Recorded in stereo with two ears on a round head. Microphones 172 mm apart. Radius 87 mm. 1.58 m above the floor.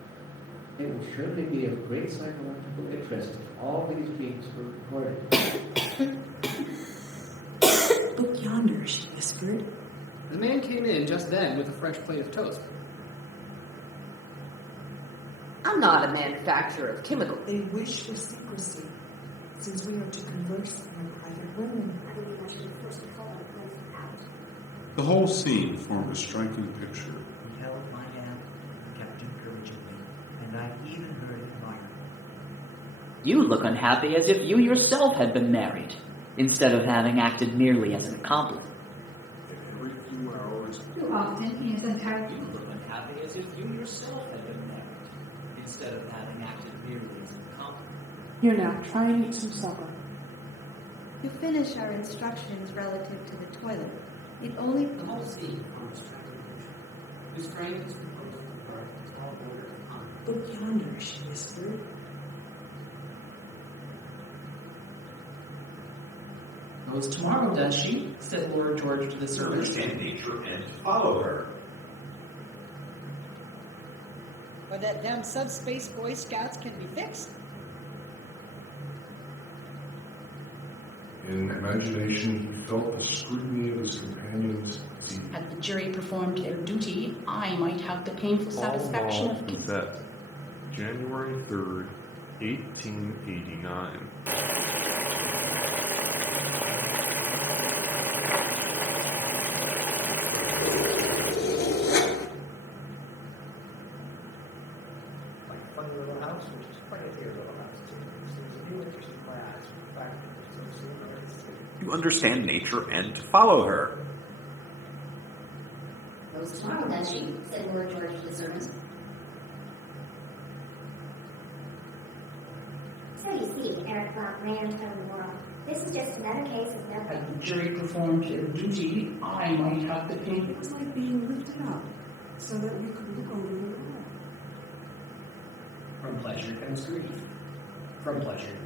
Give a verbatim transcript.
It will surely be of great psychological interest if all these dreams were recorded. Look yonder, she whispered. The man came in just then with a fresh plate of toast. I'm not a manufacturer of chemicals. They wish for secrecy, since we are to converse in a private room. I believe I should first of all close it out. The whole scene formed a striking picture. He held my hand and kept encouraging me, and I even heard him admire. You look unhappy, as if you yourself had been married, instead of having acted merely as an accomplice. Every few hours. Too often he is unhappy. You look unhappy, as if you yourself had been married, instead of having acted merely as an accomplice. Here now, try and eat some supper. To finish our instructions relative to the toilet, it only calls the His friend is proposed to part all order of conduct. Look yonder, she whispered. Goes tomorrow, does she? Said Lord George to the servant. Understand nature and follow her. But that damn subspace Boy Scouts can be fixed. In imagination, he felt the scrutiny of his companions. Had the jury performed their duty, I might have the painful satisfaction of Gazette, January third, eighteen eighty-nine. Like a funny little house, which is quite a dear little house. It's a new interesting class. In fact, you understand nature and follow her. Goes tomorrow, does she? Said Lord George to the servant. So you see, Eric Block ran over the world. This is just another case of nothing. Had the jury performed their duty, I might have the pain. It was like being lifted up, so that we could look over the world. From pleasure comes grief. From pleasure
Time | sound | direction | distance
0.8 | a man speaking | 30° right (ahead or behind) | 3 m
5.3 | a cough | centre (ahead or behind) | 0.9 m
8.2 | a woman speaking | 70° right (ahead or behind) | 1.3 m
10.3 | a man speaking | 75° left (ahead or behind) | 0.7 m
15.6 | a woman speaking | 20° right (ahead or behind) | 0.9 m
17.5 | a woman speaking | 25° left (ahead or behind) | 2.0 m
22.1 | a woman speaking | 15° right (ahead or behind) | 4.5 m
25.0 | a man speaking | 55° left (ahead or behind) | 0.9 m
27.4 | a man speaking | 70° left (ahead or behind) | 1.4 m
33.2 | a man speaking | 5° right (ahead or behind) | 0.6 m
39.5 | a man speaking | 30° left (ahead or behind) | 1.5 m
41.0 | a woman speaking | 35° right (ahead or behind) | 2 m
42.3 | a man speaking | 50° right (ahead or behind) | 1.5 m
48.4 | a woman speaking | 25° right (ahead or behind) | 0.6 m
51.2 | a woman speaking | 50° left (ahead or behind) | 0.9 m
55.0 | a man speaking | 75° right (ahead or behind) | 4.5 m
60.3 | a woman speaking | 50° left (ahead or behind) | 1.4 m
66.9 | a woman speaking | 70° right (ahead or behind) | 2.5 m
69.3 | a man speaking | 40° right (ahead or behind) | 3.5 m
74.7 | a woman speaking | 30° right (ahead or behind) | 0.7 m
81.2 | a man speaking | 10° left (ahead or behind) | 4 m
85.3 | a woman speaking | 5° left (ahead or behind) | 1.4 m
88.6 | a man speaking | 10° left (ahead or behind) | 0.6 m
94.3 | boiling | 10° right (ahead or behind) | 0.6 m
100.3 | keys jangling | 50° left (ahead or behind) | 0.9 m
105.5 | a man speaking | 35° left (ahead or behind) | 1.5 m
111.8 | a man speaking | 10° right (ahead or behind) | 0.6 m
116.3 | a woman speaking | 60° right (ahead or behind) | 3 m
123.2 | a woman speaking | 45° right (ahead or behind) | 3.5 m
127.1 | a woman speaking | 15° right (ahead or behind) | 2 m
130.5 | a woman speaking | 30° right (ahead or behind) | 1.2 m
136.0 | a man speaking | 15° left (ahead or behind) | 3 m